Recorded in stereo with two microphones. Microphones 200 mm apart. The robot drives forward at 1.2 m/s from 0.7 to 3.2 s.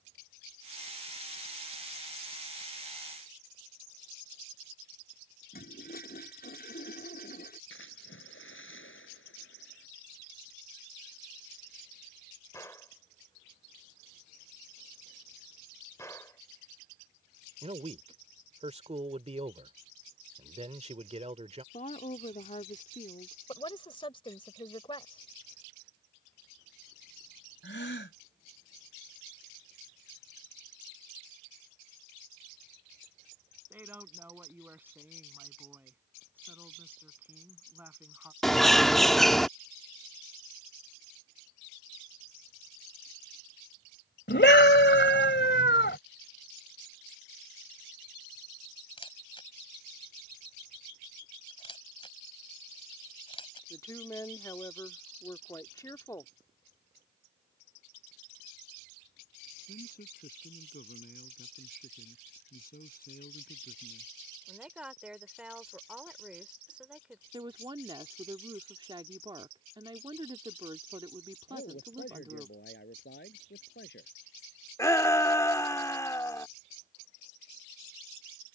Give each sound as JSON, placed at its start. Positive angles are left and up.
{"t": 5.5, "sound": "a toilet flushing", "side_deg": 50}
{"t": 7.7, "sound": "a splash", "side_deg": 80}
{"t": 12.5, "sound": "a gunshot", "side_deg": 15}
{"t": 17.6, "sound": "a man speaking", "side_deg": -30}
{"t": 21.7, "sound": "a woman speaking", "side_deg": 40}
{"t": 23.5, "sound": "a woman speaking", "side_deg": 25}
{"t": 27.6, "sound": "a gasp", "side_deg": 65}
{"t": 33.7, "sound": "a woman speaking", "side_deg": -10}
{"t": 38.4, "sound": "a bird", "side_deg": 0}
{"t": 44.3, "sound": "a scream", "side_deg": 60}
{"t": 49.0, "sound": "a camera shutter", "side_deg": 25}
{"t": 53.7, "sound": "a woman speaking", "side_deg": 15}
{"t": 59.7, "sound": "a man speaking", "side_deg": 50}
{"t": 64.5, "sound": "a woman speaking", "side_deg": -5}
{"t": 67.3, "sound": "a woman speaking", "side_deg": -25}
{"t": 71.5, "sound": "a man speaking", "side_deg": 60}
{"t": 74.8, "sound": "a shout", "side_deg": 15}